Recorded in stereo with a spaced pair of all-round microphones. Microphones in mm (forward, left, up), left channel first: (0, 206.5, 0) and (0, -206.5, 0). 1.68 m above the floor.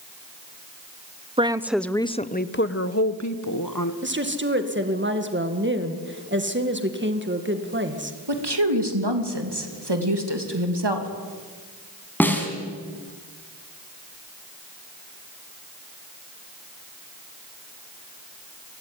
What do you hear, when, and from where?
1.4 s a woman speaking: 15° right (ahead or behind), 0.8 m; by 3.9 s 55° left (ahead or behind), 1.4 m
4.0 s a woman speaking: 25° right (ahead or behind), 2 m
8.3 s a woman speaking: 75° right (ahead or behind), 3 m
12.2 s a snare drum: 5° left (ahead or behind), 3.5 m